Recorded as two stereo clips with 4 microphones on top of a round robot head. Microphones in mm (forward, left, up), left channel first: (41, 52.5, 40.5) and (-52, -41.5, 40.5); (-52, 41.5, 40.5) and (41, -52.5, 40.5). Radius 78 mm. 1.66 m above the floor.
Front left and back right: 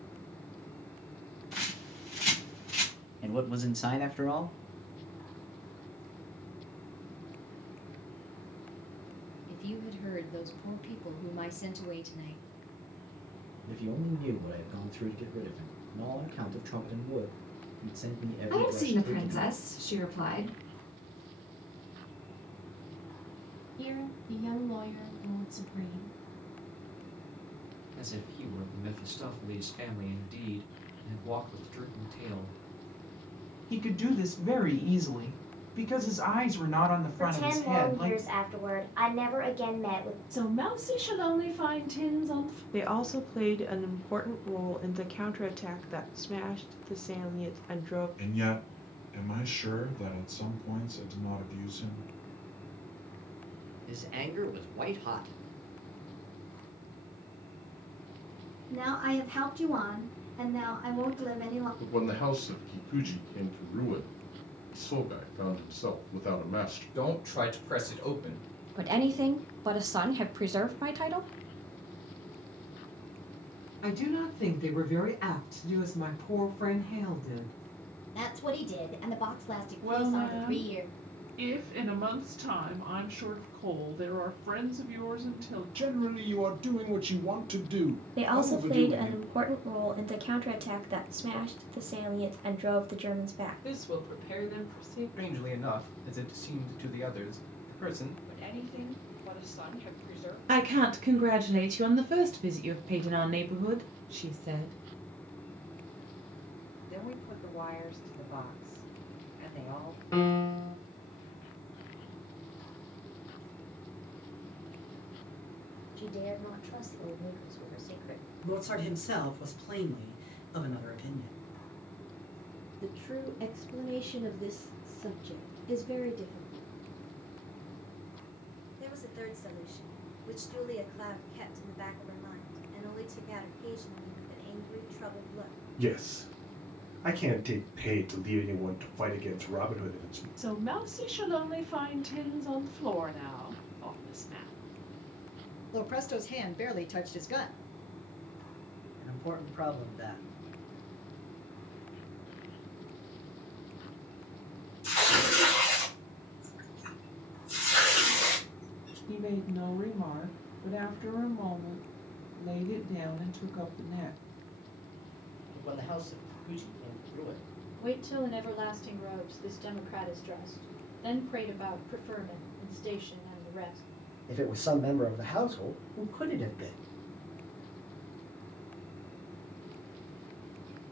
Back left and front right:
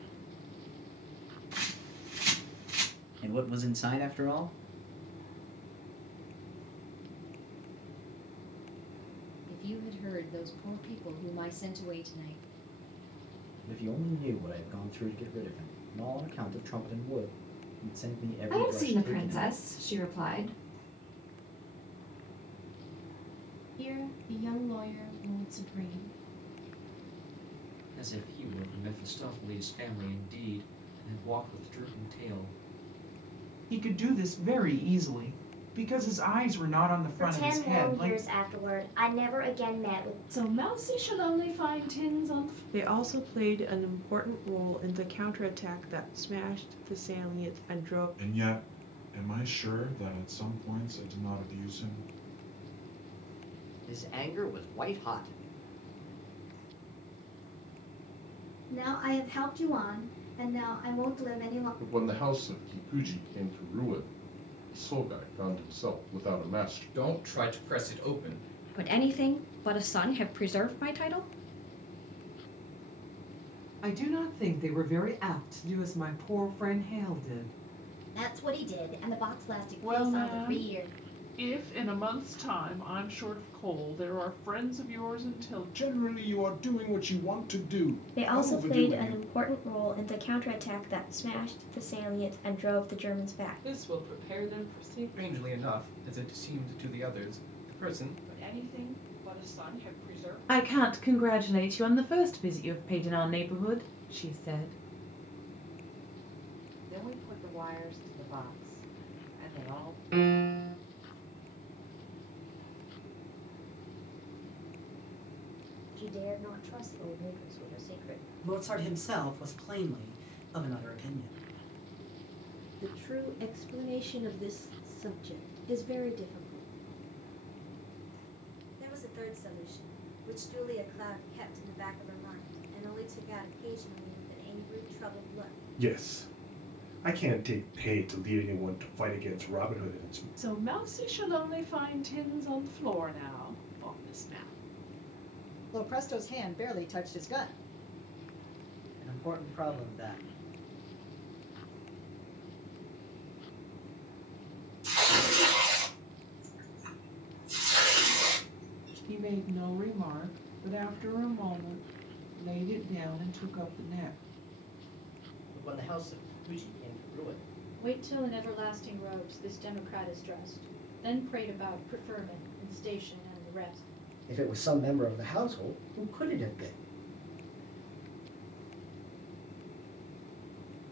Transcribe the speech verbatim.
And what was inside after all? If you had heard those poor people whom I sent away tonight. If you only knew what I have gone through to get rid of him, and all on account of Trumpet and Wood, you'd send me every I have seen the princess, she replied. Here, the young lawyer ruled supreme. As if he were Mephistopheles' family indeed, and had walked with drooping tail. He could do this very easily, because his eyes were not on the front of his head. For ten long years afterward, I never again met with... So Mousie should only find Tinself. They also played an important role in the counterattack that smashed the salient and drove... And yet, am I sure that at some points I did not abuse him? His anger was white hot. Now I have helped you on, and now I won't live any longer. But when the house of Kikuji came to ruin, Isogai found himself without a master. Don't try to press it open. Could anything but a son have preserved my title? I do not think they were very apt to do as my poor friend Hale did. That's what he did, and the box lasted well, close on three years. If in a month's time I'm short of coal, there are friends of yours until... Generally you are doing what you want to do. They also played an important role in the counterattack that smashed the salient and drove the Germans back. This will prepare them for sea. Strangely enough, as it seemed to the others, the person... Would anything but a son have preserved... I can't congratulate you on the first visit you have paid in our neighborhood, she said. Then we put the wires to the box, and they all... She dared not trust the old negroes with her secret. Mozart himself was plainly of another opinion. The true explanation of this subject is very difficult. There was a third solution, which Julia Cloud kept in the back of her mind, and only took out occasionally with an angry, troubled look. Yes. I can't take pay to lead anyone to fight against Robin Hood. So Mousie shall only find tins on the floor now, off the snap. Lord Presto's hand barely touched his gun. An important problem, that. He made no remark, but after a moment, laid it down and took up the net. But when the house of Kikuji came to ruin... Wait till in everlasting robes this Democrat is dressed, then prate about preferment and station and the rest. If it was some member of the household, who could it have been?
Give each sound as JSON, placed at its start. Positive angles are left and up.
{"t": 1.5, "sound": "a bird", "azimuth_deg": -40, "distance_m": 1.4}
{"t": 3.2, "sound": "a man speaking", "azimuth_deg": -40, "distance_m": 0.9}
{"t": 9.5, "sound": "a woman speaking", "azimuth_deg": 80, "distance_m": 0.7}
{"t": 13.7, "sound": "a man speaking", "azimuth_deg": -120, "distance_m": 0.8}
{"t": 18.5, "sound": "a woman speaking", "azimuth_deg": 55, "distance_m": 1.2}
{"t": 23.8, "sound": "a woman speaking", "azimuth_deg": 105, "distance_m": 1.7}
{"t": 28.0, "sound": "a man speaking", "azimuth_deg": -55, "distance_m": 1.9}
{"t": 33.7, "sound": "a woman speaking", "azimuth_deg": -25, "distance_m": 1.3}
{"t": 37.2, "sound": "a woman speaking", "azimuth_deg": -55, "distance_m": 1.4}
{"t": 40.3, "sound": "a woman speaking", "azimuth_deg": -50, "distance_m": 0.8}
{"t": 42.7, "sound": "a woman speaking", "azimuth_deg": -40, "distance_m": 0.6}
{"t": 48.2, "sound": "a man speaking", "azimuth_deg": 10, "distance_m": 2.0}
{"t": 53.9, "sound": "a man speaking", "azimuth_deg": -155, "distance_m": 0.8}
{"t": 58.7, "sound": "a woman speaking", "azimuth_deg": 150, "distance_m": 0.9}
{"t": 61.8, "sound": "a man speaking", "azimuth_deg": 15, "distance_m": 1.3}
{"t": 67.0, "sound": "a man speaking", "azimuth_deg": -20, "distance_m": 1.8}
{"t": 68.8, "sound": "a woman speaking", "azimuth_deg": 160, "distance_m": 0.7}
{"t": 73.8, "sound": "a woman speaking", "azimuth_deg": 35, "distance_m": 1.2}
{"t": 78.2, "sound": "a woman speaking", "azimuth_deg": 90, "distance_m": 0.9}
{"t": 79.8, "sound": "a woman speaking", "azimuth_deg": -135, "distance_m": 0.6}
{"t": 85.8, "sound": "a man speaking", "azimuth_deg": 175, "distance_m": 0.9}
{"t": 88.2, "sound": "a woman speaking", "azimuth_deg": 175, "distance_m": 0.9}
{"t": 93.6, "sound": "a woman speaking", "azimuth_deg": 10, "distance_m": 1.7}
{"t": 95.2, "sound": "a man speaking", "azimuth_deg": -30, "distance_m": 1.4}
{"t": 98.2, "sound": "a woman speaking", "azimuth_deg": 0, "distance_m": 1.7}
{"t": 100.5, "sound": "a woman speaking", "azimuth_deg": -150, "distance_m": 0.5}
{"t": 106.9, "sound": "a woman speaking", "azimuth_deg": 15, "distance_m": 2.0}
{"t": 110.1, "sound": "a piano", "azimuth_deg": -25, "distance_m": 0.7}
{"t": 116.0, "sound": "a woman speaking", "azimuth_deg": 20, "distance_m": 1.3}
{"t": 118.4, "sound": "a man speaking", "azimuth_deg": 45, "distance_m": 1.4}
{"t": 122.8, "sound": "a woman speaking", "azimuth_deg": -60, "distance_m": 1.6}
{"t": 128.8, "sound": "a woman speaking", "azimuth_deg": -40, "distance_m": 1.3}
{"t": 135.8, "sound": "a man speaking", "azimuth_deg": -55, "distance_m": 1.0}
{"t": 140.4, "sound": "a woman speaking", "azimuth_deg": -50, "distance_m": 0.9}
{"t": 145.7, "sound": "a woman speaking", "azimuth_deg": 70, "distance_m": 0.5}
{"t": 149.0, "sound": "a man speaking", "azimuth_deg": 40, "distance_m": 1.1}
{"t": 154.8, "sound": "tearing paper", "azimuth_deg": 0, "distance_m": 1.7}
{"t": 159.1, "sound": "a woman speaking", "azimuth_deg": -15, "distance_m": 1.4}
{"t": 165.6, "sound": "a man speaking", "azimuth_deg": 90, "distance_m": 1.4}
{"t": 167.8, "sound": "a woman speaking", "azimuth_deg": -10, "distance_m": 1.9}
{"t": 174.3, "sound": "a man speaking", "azimuth_deg": -30, "distance_m": 1.8}